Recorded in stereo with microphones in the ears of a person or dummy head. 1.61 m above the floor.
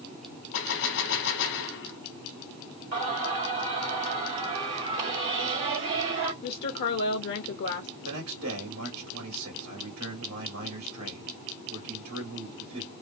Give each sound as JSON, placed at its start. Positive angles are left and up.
{"t": 0.5, "sound": "a gunshot", "side_deg": 65, "distance_m": 1.0}
{"t": 2.9, "sound": "singing", "side_deg": -50, "distance_m": 2.0}
{"t": 6.4, "sound": "a woman speaking", "side_deg": 55, "distance_m": 0.5}
{"t": 8.0, "sound": "a man speaking", "side_deg": -75, "distance_m": 1.9}